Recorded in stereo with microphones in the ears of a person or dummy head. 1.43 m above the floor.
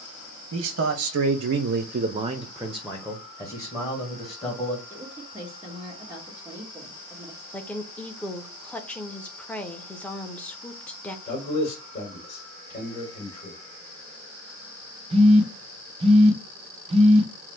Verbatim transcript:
These thoughts strayed dreamily through the mind of Prince Michael as he smiled over the stubble of It will take place somewhere about the twenty-fourth of next. Like an eagle clutching his prey, his arm swooped down. Douglas, Douglas, tender and true.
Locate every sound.
0.5 s a man speaking: 75° right (ahead or behind), 1.0 m; by 4.8 s 30° left (ahead or behind), 1.6 m
4.9 s a woman speaking: 5° right (ahead or behind), 1.0 m
7.5 s a woman speaking: 5° left (ahead or behind), 0.6 m
11.3 s a man speaking: 50° left (ahead or behind), 2.5 m
15.1 s a phone buzzing: 30° right (ahead or behind), 0.7 m